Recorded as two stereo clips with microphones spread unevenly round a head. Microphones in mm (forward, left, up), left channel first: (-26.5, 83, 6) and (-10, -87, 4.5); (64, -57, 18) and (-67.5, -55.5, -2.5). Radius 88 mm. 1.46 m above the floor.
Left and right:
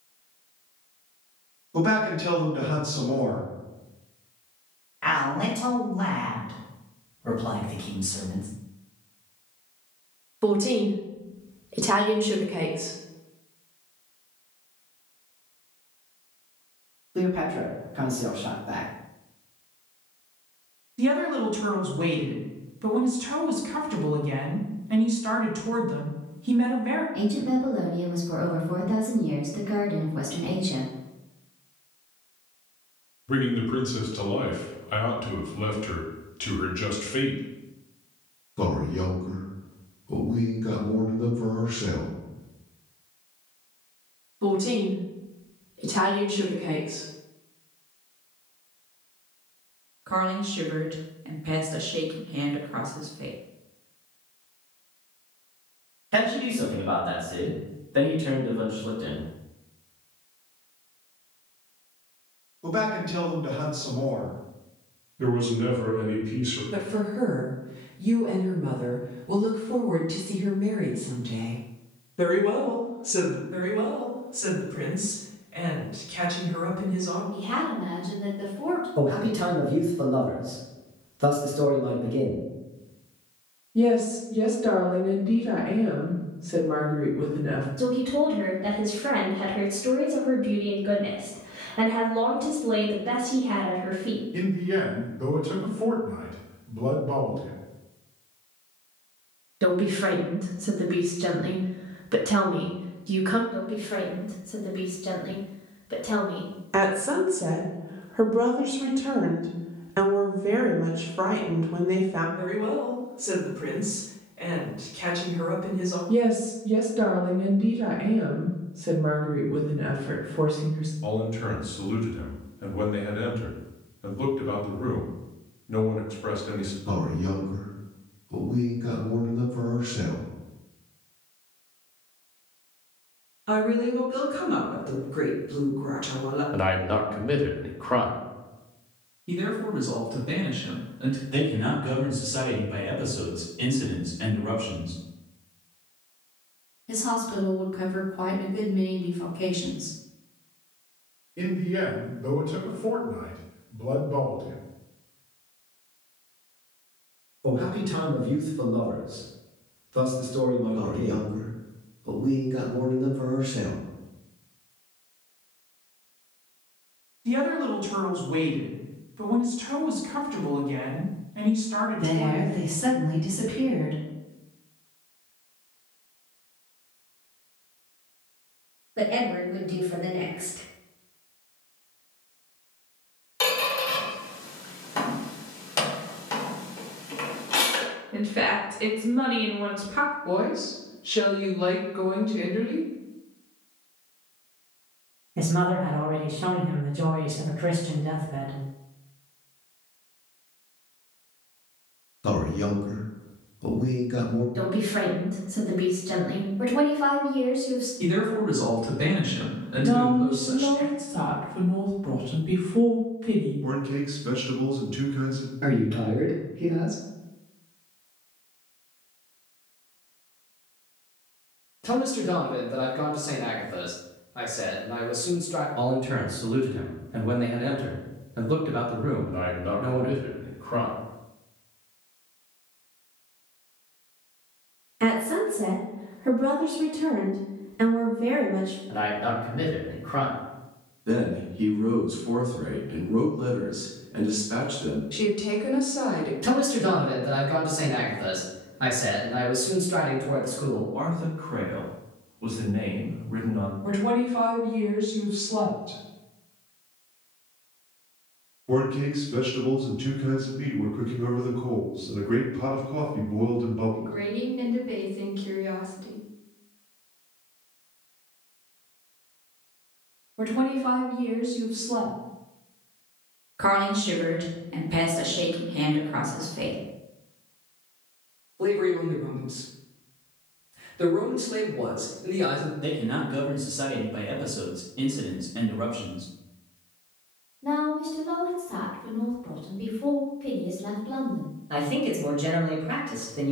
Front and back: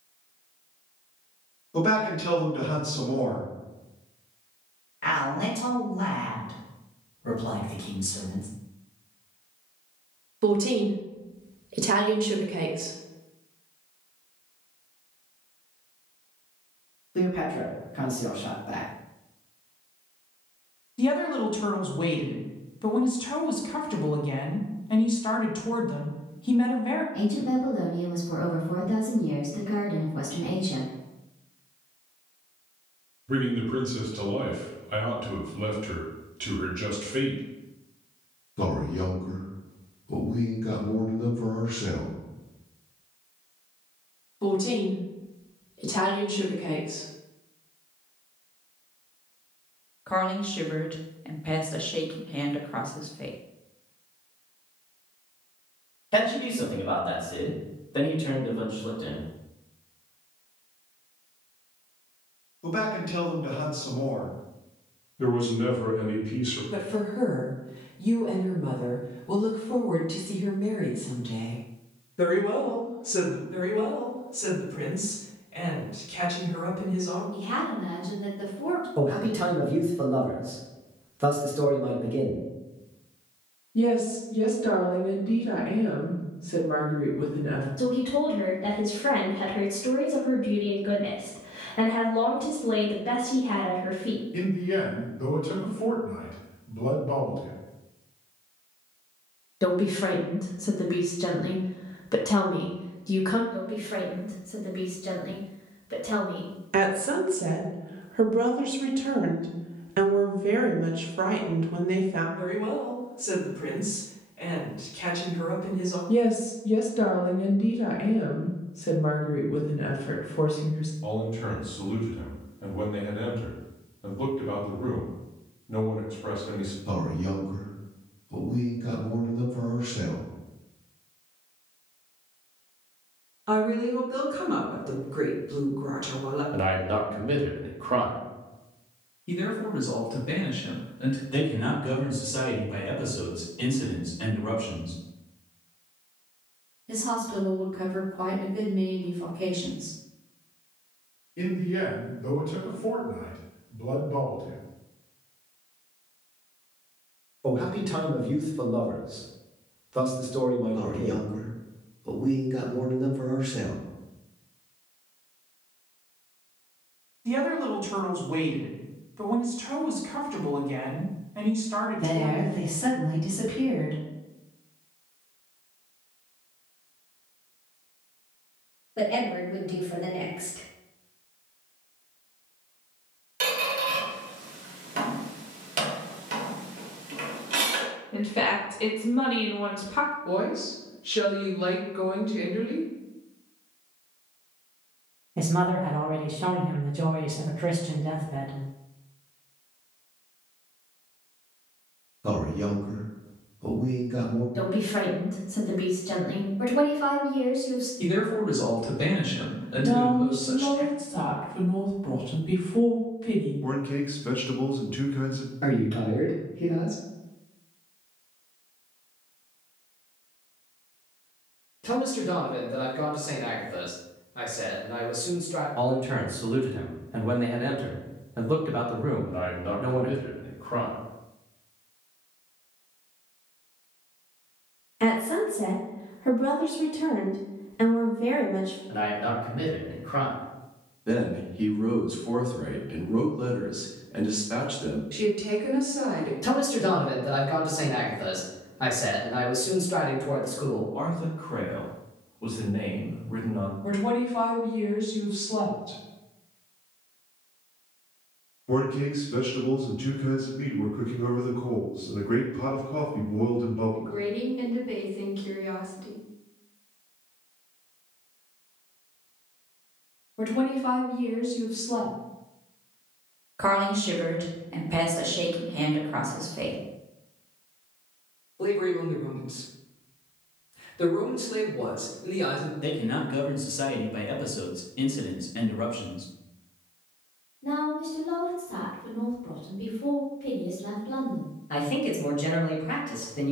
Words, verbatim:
Go back and tell them to hunt some more. "A little lad," replied the king's servant. fourteen. Italian sugar cakes. Cleopatra, Conseil shot back. The other little turtles waited, but when his toe was comfortable again, and he started toward them, he met a very... Ancient Babylonia was for over four thousand years the garden of Western Asia. Bringing the princess to life, I ought to have left her to her just fate. Sorry, Yoker, but we ain't got more than enough for ourselves. fourteen. Italian sugar cakes. Carling shivered and passed a shaking hand across his face. Can't you do something about that, Sid? Then he turned to von Schlichten. Go back and tell them to hunt some more. There was never any peace. But for her, you and her mother will look forward to see her married someday. Very well, said very well, said the prince, and catching her up in his arms. He had imagined that the fort... Oh, happy time of youthful lovers. Thus the story might begin. Yes, yes, darling, indeed I am, said Marguerite with an F. So he told her that his friend had heard stories of her beauty and goodness, and had longed to display the best he had at her feet. In the end, though it took a fortnight, blood bubbled him. Don't be frightened, said the beast gently, but tell me, do you come? Don't be frightened, said the beast gently, but tell me. At sunset, her brothers returned, and were very much frightened when they found her. Very well, said the prince, and catching her up in his arms. Yes, yes, darling, indeed I am, said Marguerite with an effort, forcing herself. All in turn saluted him, and when they had entered, and looked about the room, no one expressed any... Sorry, Younger, but we ain't got more than enough for ourselves. I really hope they'll come out of the great blue grotto while I... And I have not committed any crime. He therefore resolved to banish him, and they cannot govern society by episodes, incidents, and eruptions. His hospital would cover quite a good many defalcations. In the end, though it took a fortnight, blood bubbled him. Oh, happy time of youthful lovers. Thus the story might begin. Younger, but we ain't got more than enough for ourselves. The other little turtles waited, but when his toe was comfortable again, and he started... There, they suddenly disappeared. But Edward would do for the next. In fact, it's money in one's pocket. Boys, shall you like going to Italy? His mother had already shown him the joys of a Christian deathbed. Sorry, Younger, but we ain't got more... Don't be frightened, said the beast gently. For twenty-five years you've... He therefore resolved to banish him, and to impose such... Now start for North Broughton before Penny. Corn cakes, vegetables, and two kinds of... Are you tired? He asked. Tell Mister Donovan that I've gone to Saint Agatha's, I said, and I was soon struck... All in turn saluted him, and when they had entered, and looked about the room, I had not committed any crime. At sunset, her brothers returned, and were very much... And I had not committed any crime. Then he rose forthright, and wrote letters, and dispatched them. She had taken aside... Tell Mister Donovan that I've gone to Saint Agatha's, I said, and I was soon striding toward the school. Arthur Crail was the name written on... For twenty-five years you've slept. Corn cakes, vegetables, and two kinds of meat were cooking over the coals, and a great pot of coffee boiled and bubbled. Grating and debasing curiosity. For twenty-five years you've slept. Carling shivered and passed a shaking hand across his face. Slavery among the Romans. The Roman slave was, in the eyes of... They cannot govern society by episodes, incidents, and eruptions. Now, Mister Lawrence sat for North Broughton before Phineas left London. I think it's more generally practiced than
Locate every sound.
1.7 s a man speaking: 55° right, 1.3 m
5.0 s a man speaking: 10° left, 1.2 m
10.4 s a woman speaking: 165° right, 0.5 m
17.1 s a man speaking: 25° right, 1.1 m
21.0 s a woman speaking: 55° right, 0.7 m
27.1 s a woman speaking: 25° right, 0.9 m
33.3 s a man speaking: 140° left, 0.7 m
38.6 s a man speaking: 20° left, 0.6 m
44.4 s a woman speaking: 55° right, 1.2 m
50.1 s a woman speaking: 80° right, 0.6 m
56.1 s a man speaking: 55° right, 1.4 m
62.6 s a man speaking: 20° right, 1.0 m
65.2 s a man speaking: 45° right, 1.7 m
66.7 s a woman speaking: 45° right, 1.8 m
72.2 s a woman speaking: 40° left, 0.6 m
73.5 s a woman speaking: 40° right, 1.5 m
77.3 s a woman speaking: 5° left, 0.9 m
79.0 s a man speaking: 100° right, 0.8 m
83.8 s a woman speaking: 5° left, 0.8 m
87.8 s a woman speaking: 25° right, 0.7 m
94.3 s a man speaking: 10° right, 1.1 m
99.6 s a woman speaking: 60° right, 0.5 m
103.5 s a woman speaking: 30° left, 0.9 m
106.7 s a woman speaking: 160° right, 0.5 m
112.3 s a woman speaking: 10° right, 1.1 m
116.1 s a woman speaking: 30° right, 0.6 m
121.0 s a man speaking: 60° left, 0.7 m
126.8 s a man speaking: 35° right, 1.5 m
133.5 s a woman speaking: 115° right, 1.2 m
136.5 s a man speaking: straight behind, 0.5 m
139.3 s a man speaking: 25° right, 0.6 m
141.3 s a man speaking: 50° right, 1.6 m
146.9 s a woman speaking: 145° left, 0.8 m
151.4 s a man speaking: 15° right, 1.2 m
157.4 s a man speaking: 95° right, 1.1 m
160.7 s a man speaking: 95° right, 1.1 m
167.2 s a woman speaking: 110° right, 1.0 m
172.0 s a woman speaking: 55° right, 1.5 m
179.0 s a woman speaking: 40° right, 1.4 m
183.4 s a squeak: 165° left, 0.6 m
188.1 s a woman speaking: 50° right, 0.9 m
190.2 s a woman speaking: 25° left, 0.8 m
195.4 s a man speaking: 120° right, 0.6 m
202.2 s a man speaking: 100° left, 0.5 m
204.6 s a woman speaking: 65° right, 1.4 m
206.6 s a woman speaking: 5° right, 1.2 m
208.0 s a man speaking: 45° right, 1.4 m
209.8 s a woman speaking: 55° right, 1.4 m
213.6 s a man speaking: 75° right, 0.6 m
215.6 s a man speaking: 35° right, 1.1 m
221.8 s a man speaking: 20° left, 0.9 m
225.8 s a man speaking: 105° right, 0.8 m
229.3 s a man speaking: 55° right, 1.4 m
235.0 s a woman speaking: 40° right, 1.0 m
238.9 s a man speaking: 25° left, 1.1 m
241.1 s a man speaking: 100° right, 0.8 m
245.1 s a woman speaking: 160° left, 0.7 m
246.4 s a man speaking: 65° right, 1.2 m
250.9 s a man speaking: 60° right, 1.3 m
253.8 s a woman speaking: 40° right, 1.6 m
258.7 s a man speaking: 20° right, 1.0 m
263.9 s a woman speaking: 40° right, 1.5 m
270.4 s a woman speaking: 35° right, 0.8 m
273.6 s a woman speaking: 110° right, 1.0 m
278.6 s a man speaking: 50° right, 1.5 m
282.8 s a man speaking: 15° right, 0.6 m
287.6 s a woman speaking: 10° left, 1.1 m
291.7 s a man speaking: 25° right, 0.9 m